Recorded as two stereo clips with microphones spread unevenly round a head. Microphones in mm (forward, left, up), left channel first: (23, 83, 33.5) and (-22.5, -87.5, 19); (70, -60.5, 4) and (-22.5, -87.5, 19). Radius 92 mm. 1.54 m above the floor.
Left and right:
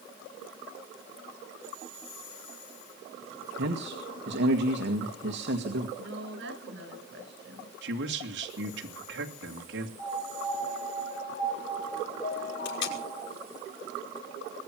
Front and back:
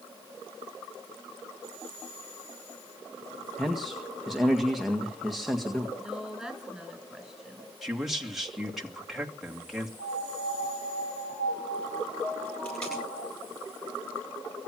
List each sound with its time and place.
3.6 s a man speaking: 75° right, 1.9 m
6.0 s a woman speaking: 75° right, 9.5 m
7.8 s a man speaking: 75° right, 2.5 m
10.0 s a piano: 100° left, 4.5 m
12.7 s tape being pulled: 100° left, 5.5 m